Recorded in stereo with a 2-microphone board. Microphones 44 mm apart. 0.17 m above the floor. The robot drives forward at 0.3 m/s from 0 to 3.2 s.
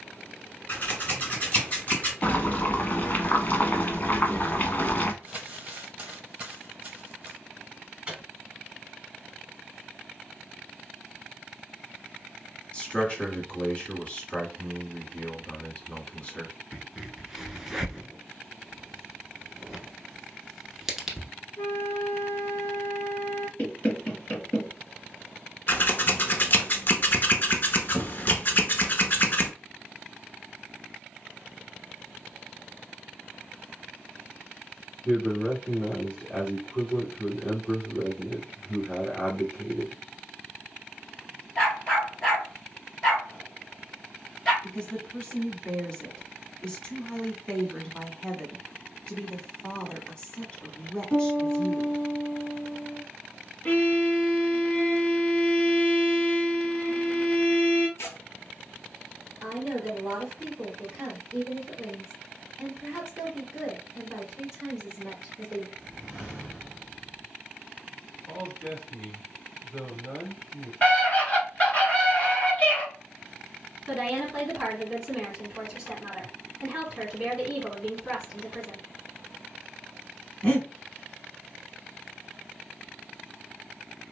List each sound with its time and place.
0.7 s scissors: 40° left (ahead or behind), 1.5 m; by 2.1 s 35° left (ahead or behind), 1.7 m
2.2 s boiling: 35° left (ahead or behind), 0.6 m; by 5.1 s 40° left (ahead or behind), 0.5 m
5.2 s crumpling: 30° right (ahead or behind), 0.8 m
8.1 s a microwave: 25° right (ahead or behind), 1.0 m
12.7 s a man speaking: 25° left (ahead or behind), 1.1 m
16.7 s a crack: 10° right (ahead or behind), 0.6 m
21.6 s a flute: 70° left (ahead or behind), 0.8 m
23.6 s knocking: 30° left (ahead or behind), 1.7 m
25.7 s scissors: 45° left (ahead or behind), 0.5 m
35.0 s a man speaking: 15° left (ahead or behind), 1.8 m
41.6 s a dog barking: 15° left (ahead or behind), 1.3 m
44.6 s a woman speaking: 15° left (ahead or behind), 1.0 m
51.1 s a piano: 20° left (ahead or behind), 2 m
53.6 s a violin: 35° left (ahead or behind), 0.6 m
58.0 s tearing paper: 70° left (ahead or behind), 0.7 m
59.4 s a woman speaking: 5° right (ahead or behind), 1.1 m
65.8 s a whoosh: 5° right (ahead or behind), 1.9 m
68.3 s a man speaking: 30° left (ahead or behind), 1.7 m
70.8 s a scream: 30° left (ahead or behind), 1.8 m
73.9 s a woman speaking: 10° right (ahead or behind), 1.9 m
80.4 s breathing: 30° left (ahead or behind), 0.9 m